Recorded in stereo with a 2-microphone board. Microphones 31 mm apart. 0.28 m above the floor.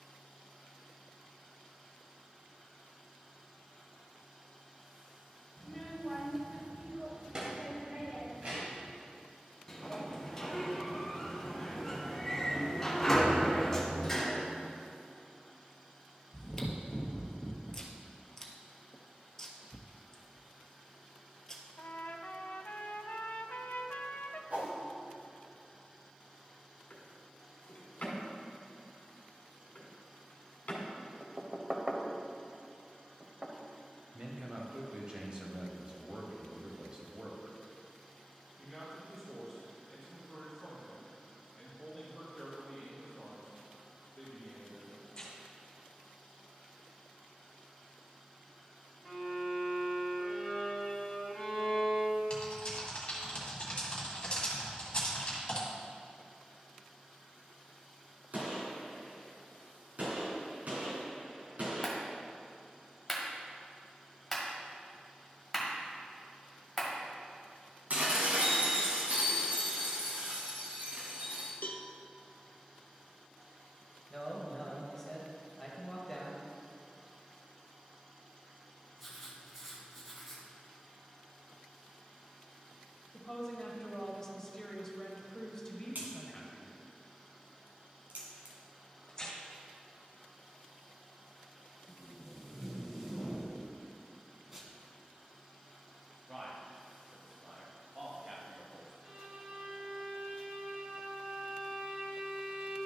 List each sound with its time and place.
5.6 s a child speaking: 20° left (ahead or behind), 1.0 m; by 8.9 s 50° right (ahead or behind), 1.6 m
9.7 s a sliding door: 15° left (ahead or behind), 1.4 m
16.3 s chewing: 15° left (ahead or behind), 1.2 m
21.8 s a trumpet: 65° left (ahead or behind), 0.5 m
24.5 s a whoosh: 60° right (ahead or behind), 1.7 m
26.9 s a drawer: 50° left (ahead or behind), 1.7 m
31.2 s knocking: 15° right (ahead or behind), 0.8 m
34.1 s a man speaking: 30° right (ahead or behind), 1.2 m
38.6 s a man speaking: centre (ahead or behind), 2 m
45.1 s tearing paper: 30° left (ahead or behind), 1.8 m
49.0 s a violin: centre (ahead or behind), 2.5 m
52.3 s typing on a keyboard: 25° left (ahead or behind), 1.9 m
58.3 s a gunshot: 55° right (ahead or behind), 2.5 m
61.8 s a clap: centre (ahead or behind), 1.4 m
67.9 s dishes clattering: 55° right (ahead or behind), 1.3 m
71.6 s a cowbell: 85° left, 0.6 m
74.1 s a man speaking: 15° left (ahead or behind), 1.2 m
79.0 s writing: 15° right (ahead or behind), 2.5 m
83.1 s a woman speaking: 20° left (ahead or behind), 1.0 m
86.0 s a crack: 65° right (ahead or behind), 1.8 m
89.1 s tearing paper: 25° left (ahead or behind), 1.8 m
91.9 s tape being pulled: 10° right (ahead or behind), 1.3 m
96.3 s a man speaking: 25° right (ahead or behind), 1.1 m
99.0 s a violin: 55° right (ahead or behind), 2 m